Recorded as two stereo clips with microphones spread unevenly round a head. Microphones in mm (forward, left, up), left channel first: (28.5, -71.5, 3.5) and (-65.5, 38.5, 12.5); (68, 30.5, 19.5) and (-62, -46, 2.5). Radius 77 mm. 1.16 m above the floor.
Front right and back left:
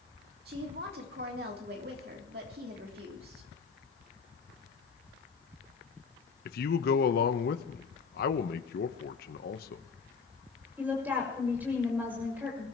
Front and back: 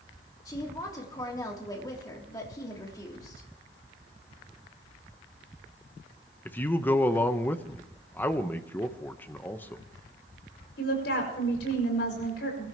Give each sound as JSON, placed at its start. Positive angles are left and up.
{"t": 0.5, "sound": "a woman speaking", "azimuth_deg": 100, "distance_m": 3.0}
{"t": 6.5, "sound": "a man speaking", "azimuth_deg": -50, "distance_m": 1.0}
{"t": 10.8, "sound": "a woman speaking", "azimuth_deg": 50, "distance_m": 6.0}